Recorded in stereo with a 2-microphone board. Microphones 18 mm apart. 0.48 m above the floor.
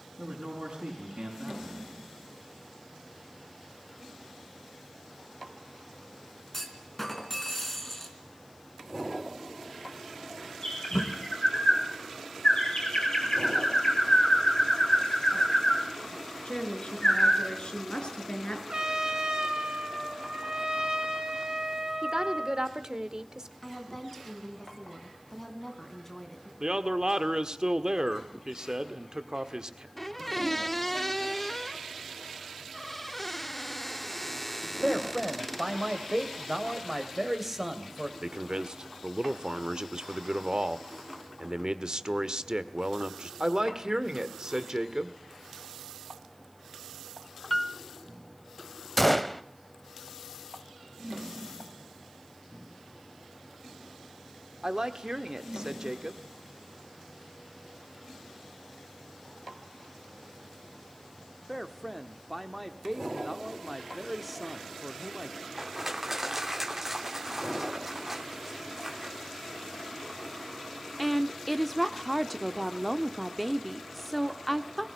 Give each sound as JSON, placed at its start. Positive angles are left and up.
{"t": 0.2, "sound": "a man speaking", "side_deg": -50, "distance_m": 6.5}
{"t": 6.5, "sound": "a clunk", "side_deg": 15, "distance_m": 3.0}
{"t": 10.6, "sound": "a bird", "side_deg": 55, "distance_m": 4.5}
{"t": 16.4, "sound": "a woman speaking", "side_deg": 70, "distance_m": 5.5}
{"t": 18.7, "sound": "a trumpet", "side_deg": -50, "distance_m": 5.5}
{"t": 22.0, "sound": "a woman speaking", "side_deg": -35, "distance_m": 1.5}
{"t": 23.6, "sound": "a woman speaking", "side_deg": 20, "distance_m": 3.5}
{"t": 26.6, "sound": "a man speaking", "side_deg": -35, "distance_m": 1.5}
{"t": 30.0, "sound": "a squeak", "side_deg": 20, "distance_m": 0.6}
{"t": 34.8, "sound": "a man speaking", "side_deg": -10, "distance_m": 2.5}
{"t": 38.2, "sound": "a man speaking", "side_deg": -40, "distance_m": 1.3}
{"t": 43.4, "sound": "a woman speaking", "side_deg": -30, "distance_m": 1.7}
{"t": 47.5, "sound": "a piano", "side_deg": 0, "distance_m": 0.8}
{"t": 49.0, "sound": "a gunshot", "side_deg": 5, "distance_m": 0.8}
{"t": 54.6, "sound": "a woman speaking", "side_deg": -30, "distance_m": 1.4}
{"t": 61.5, "sound": "a man speaking", "side_deg": 5, "distance_m": 1.1}
{"t": 65.5, "sound": "crushing", "side_deg": -15, "distance_m": 1.0}
{"t": 71.0, "sound": "a woman speaking", "side_deg": 10, "distance_m": 0.9}